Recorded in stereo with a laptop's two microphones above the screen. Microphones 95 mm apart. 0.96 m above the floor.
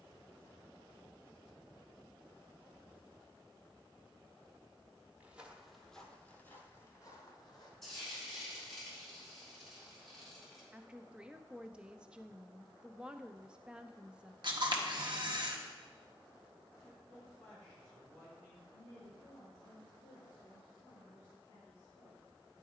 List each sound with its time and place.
5.2 s footsteps: 15° right (ahead or behind), 1.3 m; by 7.7 s 50° left (ahead or behind), 1.9 m
7.8 s frying: centre (ahead or behind), 2.5 m
10.7 s a woman speaking: 10° right (ahead or behind), 0.7 m
14.4 s a camera shutter: 55° right (ahead or behind), 0.9 m
16.8 s a man speaking: 15° left (ahead or behind), 4.5 m
18.7 s a woman speaking: 55° left (ahead or behind), 2.5 m